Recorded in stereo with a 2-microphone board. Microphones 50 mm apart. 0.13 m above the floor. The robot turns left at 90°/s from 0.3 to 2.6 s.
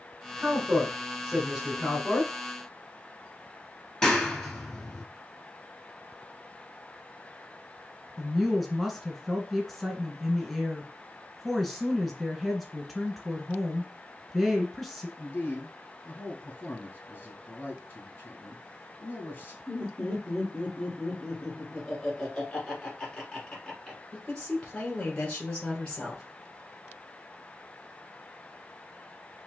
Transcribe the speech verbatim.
"Calthorpe," said Mister Calthorpe. The mules must have felt the excitement in the air, for as soon as their heads were turned toward home, they perceived. Indeed, the whole performance was a delight to the children, and they were. You could see plainly that she was not herself.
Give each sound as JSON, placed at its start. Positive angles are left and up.
{"t": 0.4, "sound": "a woman speaking", "side_deg": -10, "distance_m": 1.5}
{"t": 4.0, "sound": "a clap", "side_deg": 10, "distance_m": 1.2}
{"t": 8.2, "sound": "a woman speaking", "side_deg": 0, "distance_m": 1.2}
{"t": 15.2, "sound": "a man speaking", "side_deg": 40, "distance_m": 3.0}
{"t": 19.7, "sound": "laughter", "side_deg": 20, "distance_m": 3.5}
{"t": 24.1, "sound": "a woman speaking", "side_deg": 25, "distance_m": 3.0}